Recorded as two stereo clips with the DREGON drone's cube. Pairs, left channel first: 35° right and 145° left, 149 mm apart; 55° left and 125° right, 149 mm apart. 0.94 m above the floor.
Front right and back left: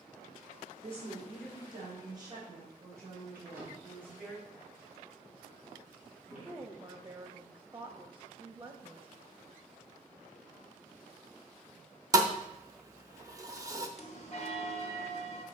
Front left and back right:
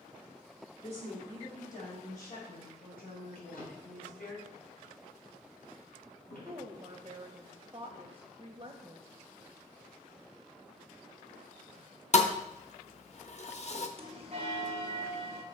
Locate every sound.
0.8 s a woman speaking: 100° left, 3.5 m; by 4.3 s 65° left, 5 m
3.4 s a drawer: 70° left, 4 m
6.5 s a woman speaking: 150° right, 0.8 m
12.1 s a thud: 85° left, 0.8 m
14.0 s a bell: 75° right, 1.2 m